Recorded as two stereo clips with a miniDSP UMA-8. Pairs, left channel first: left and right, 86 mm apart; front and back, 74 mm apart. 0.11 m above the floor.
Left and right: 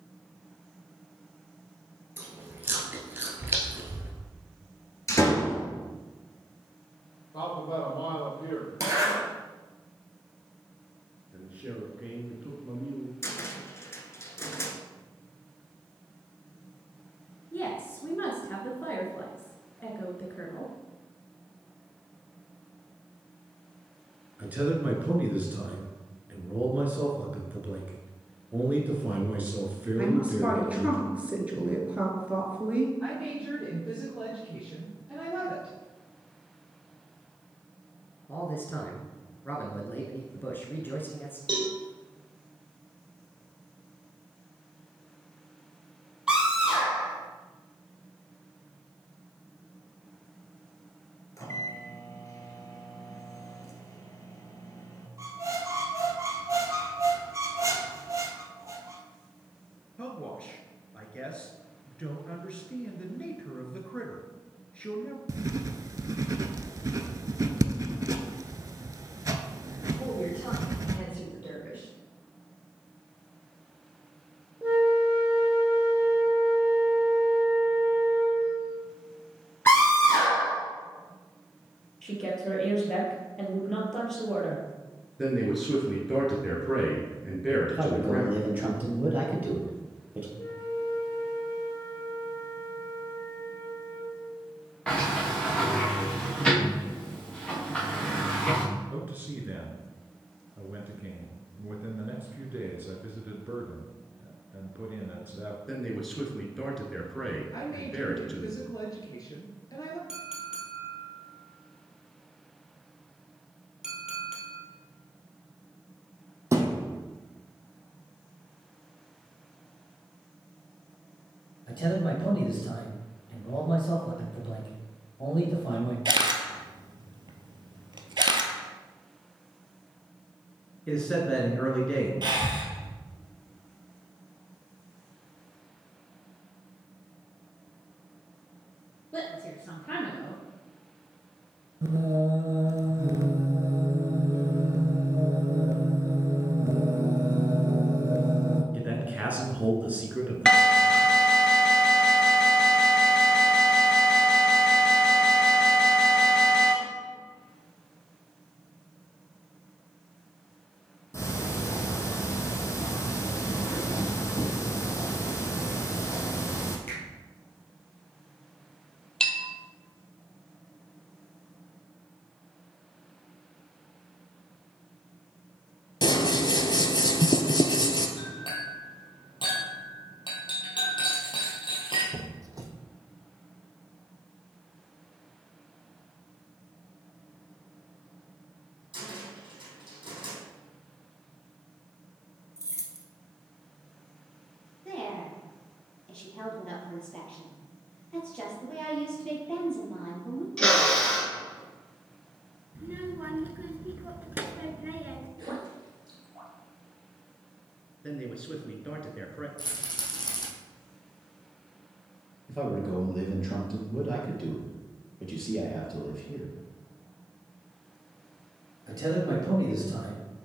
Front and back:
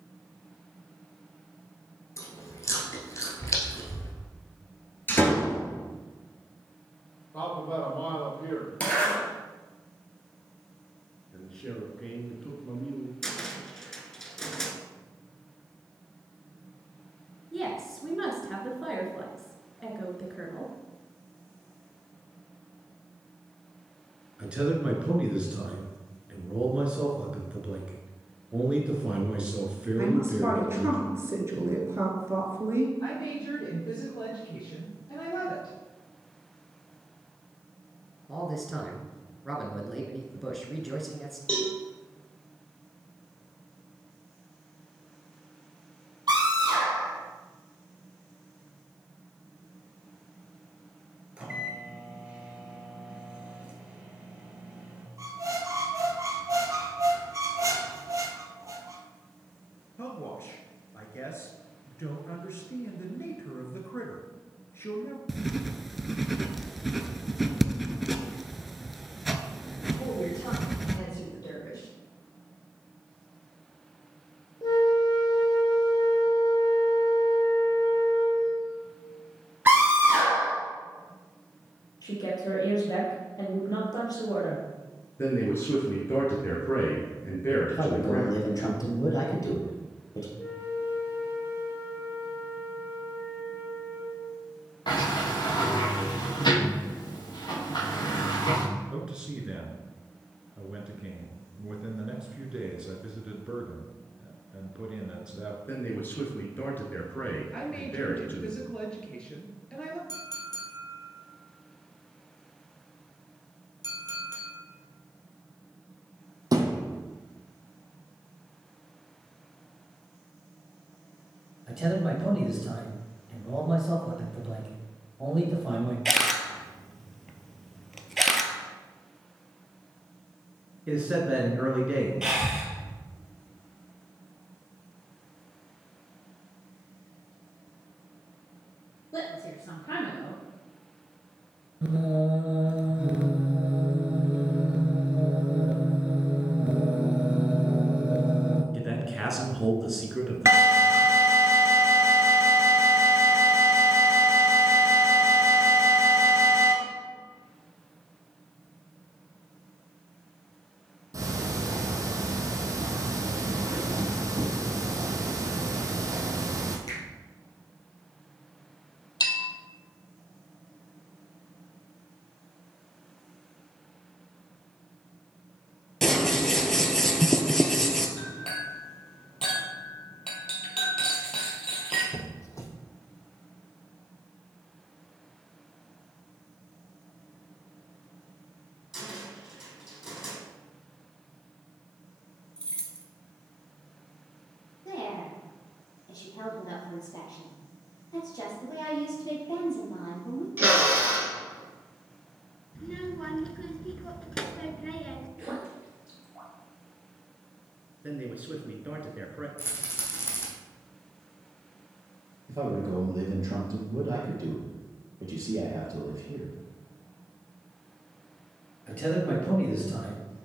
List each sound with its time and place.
2.2 s chewing: 30° right, 1.5 m
5.1 s a door slam: 55° left, 1.6 m
7.3 s a man speaking: 65° left, 3.5 m
8.8 s a zipper: 65° right, 2.5 m
11.3 s a man speaking: 70° right, 1.6 m
13.2 s a cupboard door: 80° left, 0.9 m
17.5 s a woman speaking: 85° left, 1.1 m
24.4 s a man speaking: 125° right, 1.7 m
30.0 s a woman speaking: 155° right, 1.7 m
33.0 s a woman speaking: 10° right, 3 m
38.3 s a man speaking: 90° left, 1.2 m
41.5 s a cowbell: 75° right, 3 m
46.3 s a scream: 170° right, 2.5 m
51.4 s a microwave: 115° left, 1.3 m
55.2 s a squeak: 140° right, 0.9 m
60.0 s a man speaking: 20° left, 1.4 m
65.3 s writing: 90° right, 0.5 m
70.0 s a woman speaking: 20° right, 3 m
74.6 s a flute: 20° right, 2 m
79.7 s a scream: 135° left, 1.6 m
82.0 s a woman speaking: 5° left, 2.5 m
85.2 s a man speaking: straight ahead, 1.5 m
87.7 s a man speaking: 25° right, 2 m
90.4 s a flute: 125° left, 2.5 m
94.9 s a sliding door: 10° left, 2.5 m
98.9 s a man speaking: 115° right, 1.1 m
105.7 s a man speaking: 5° left, 1.5 m
107.5 s a woman speaking: 75° left, 1.8 m
110.1 s a clink: 10° right, 1.8 m
116.5 s a thud: 145° right, 1.2 m
121.7 s a man speaking: 95° left, 3 m
126.0 s a camera shutter: 85° right, 0.8 m
130.9 s a man speaking: 145° left, 1.3 m
132.2 s breathing: 100° right, 1.6 m
139.1 s a woman speaking: 20° left, 1.6 m
141.8 s singing: 110° right, 0.8 m
148.7 s a man speaking: 100° right, 1.3 m
150.4 s an alarm: 165° left, 1.1 m
161.1 s ticking: 145° left, 1.0 m
166.9 s a finger snap: 25° left, 3 m
169.2 s a bell: 10° left, 0.9 m
176.0 s scissors: 85° left, 0.6 m
178.2 s a clink: 80° left, 2.5 m
182.1 s a squeak: 45° right, 1.1 m
188.9 s a cupboard door: 95° right, 3.5 m
192.6 s keys jangling: 75° left, 1.0 m
194.8 s a woman speaking: 10° left, 3.5 m
200.6 s a drill: 155° left, 1.5 m
202.8 s a child speaking: 65° right, 0.7 m
205.4 s a splash: 105° right, 2.5 m
208.0 s a man speaking: 150° left, 1.4 m
209.6 s a rattle: 60° left, 1.7 m
212.5 s a man speaking: 170° left, 2.5 m
218.9 s a man speaking: 65° right, 2.5 m